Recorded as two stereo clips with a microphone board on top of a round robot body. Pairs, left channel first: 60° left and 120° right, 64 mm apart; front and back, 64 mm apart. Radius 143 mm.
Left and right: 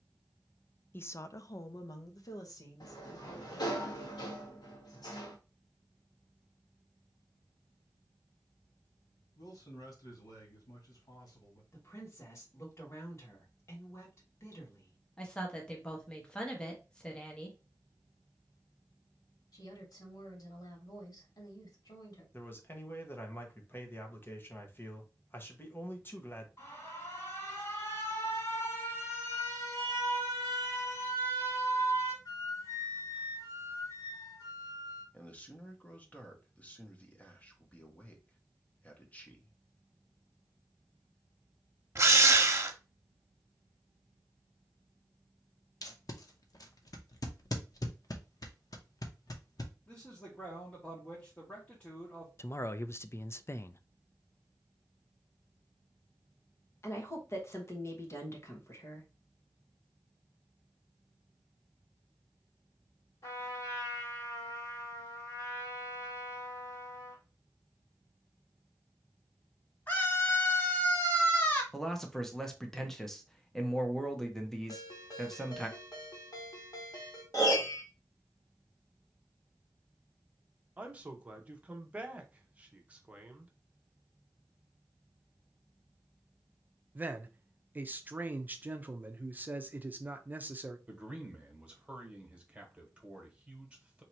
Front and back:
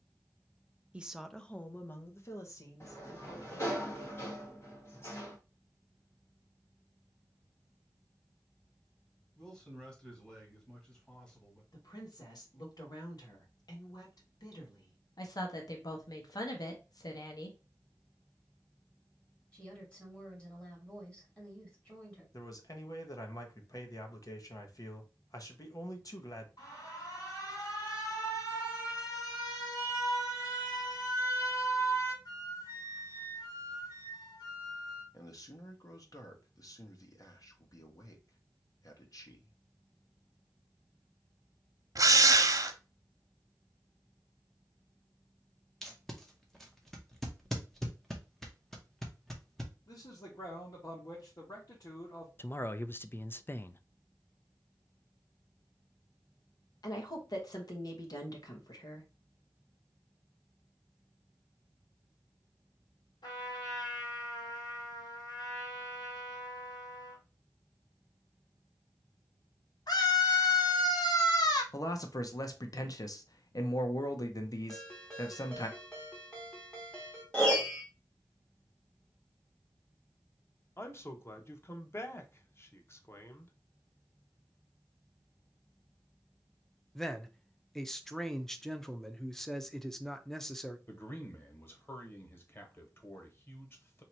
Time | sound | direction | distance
0.9 | a woman speaking | 110° left | 0.6 m
2.8 | a sliding door | 50° left | 1.3 m
9.4 | a man speaking | 75° left | 2.0 m
11.7 | a woman speaking | 15° left | 1.6 m
15.2 | a woman speaking | 15° right | 1.0 m
19.5 | a woman speaking | 70° left | 2.0 m
22.3 | a man speaking | 10° left | 1.2 m
26.6 | an alarm | 15° left | 2.5 m
32.2 | a flute | 20° left | 0.6 m
35.1 | a man speaking | 5° right | 1.2 m
42.0 | a drill | 160° right | 0.9 m
45.8 | tape being pulled | 85° left | 0.8 m
49.9 | a man speaking | 5° right | 1.4 m
52.4 | a man speaking | 35° left | 0.5 m
56.8 | a woman speaking | 15° left | 1.2 m
63.2 | a trumpet | 15° left | 1.7 m
69.9 | a scream | straight ahead | 1.0 m
71.7 | a man speaking | 25° right | 0.7 m
74.7 | a ringtone | 80° left | 1.2 m
77.3 | a piano | 75° left | 0.7 m
80.8 | a man speaking | 50° right | 0.8 m
87.0 | a man speaking | 80° right | 0.7 m
90.9 | a man speaking | 50° right | 1.5 m